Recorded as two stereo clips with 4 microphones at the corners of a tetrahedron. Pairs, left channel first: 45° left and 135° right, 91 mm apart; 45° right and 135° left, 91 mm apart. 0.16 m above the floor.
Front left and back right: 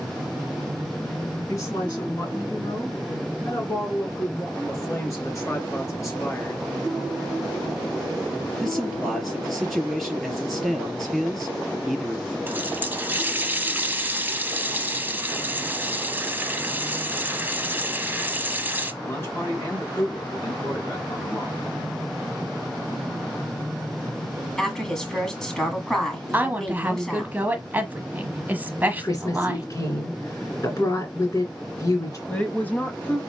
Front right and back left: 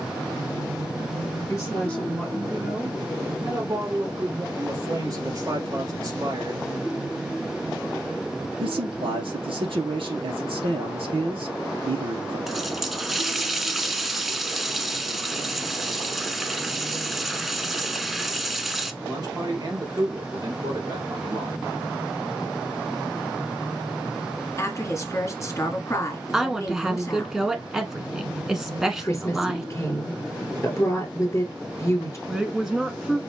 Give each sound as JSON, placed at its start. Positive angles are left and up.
{"t": 1.5, "sound": "a woman speaking", "azimuth_deg": 5, "distance_m": 2.5}
{"t": 4.6, "sound": "a man speaking", "azimuth_deg": 95, "distance_m": 3.0}
{"t": 8.6, "sound": "a man speaking", "azimuth_deg": 130, "distance_m": 4.0}
{"t": 12.5, "sound": "a running tap", "azimuth_deg": -140, "distance_m": 0.7}
{"t": 19.0, "sound": "a man speaking", "azimuth_deg": 105, "distance_m": 3.0}
{"t": 24.6, "sound": "a woman speaking", "azimuth_deg": -35, "distance_m": 1.6}
{"t": 26.3, "sound": "a woman speaking", "azimuth_deg": -150, "distance_m": 1.0}
{"t": 29.0, "sound": "a woman speaking", "azimuth_deg": 0, "distance_m": 2.0}
{"t": 32.3, "sound": "a woman speaking", "azimuth_deg": 55, "distance_m": 1.1}